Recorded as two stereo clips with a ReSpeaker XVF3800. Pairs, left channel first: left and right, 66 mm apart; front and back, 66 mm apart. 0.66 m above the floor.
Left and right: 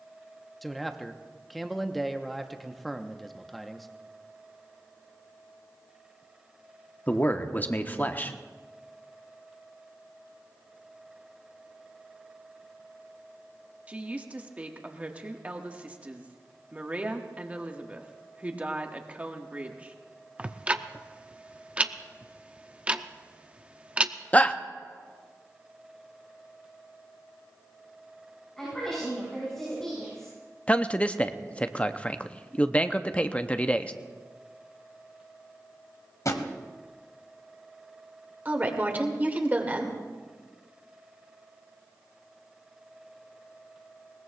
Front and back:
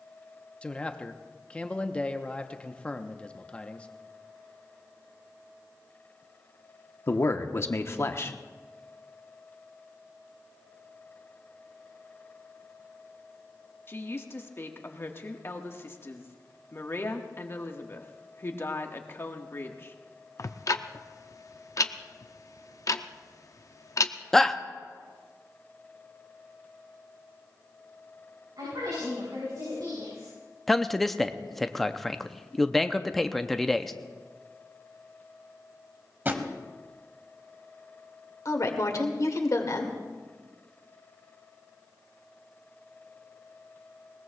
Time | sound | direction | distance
0.6 | a man speaking | 5° left | 0.8 m
7.1 | a man speaking | 35° left | 0.9 m
13.9 | a woman speaking | 30° right | 1.3 m
20.4 | ticking | 20° right | 0.5 m
24.3 | a shout | 70° left | 0.5 m
28.6 | a woman speaking | 170° left | 7 m
30.7 | a man speaking | 75° left | 0.5 m
36.2 | a drawer | 120° left | 1.0 m
38.5 | a woman speaking | 30° right | 2.0 m